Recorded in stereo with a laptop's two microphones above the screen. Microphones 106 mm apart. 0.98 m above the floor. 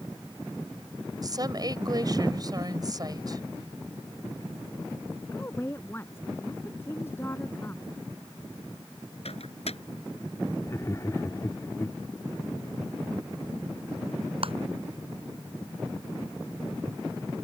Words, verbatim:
Some eight glaciers are in sight. Go away at once and let the king's daughter come.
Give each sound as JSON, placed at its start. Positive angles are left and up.
{"t": 1.2, "sound": "a woman speaking", "side_deg": -40}
{"t": 5.3, "sound": "a woman speaking", "side_deg": 20}
{"t": 9.2, "sound": "a microwave", "side_deg": 70}
{"t": 10.7, "sound": "laughter", "side_deg": 30}
{"t": 14.4, "sound": "a clap", "side_deg": -60}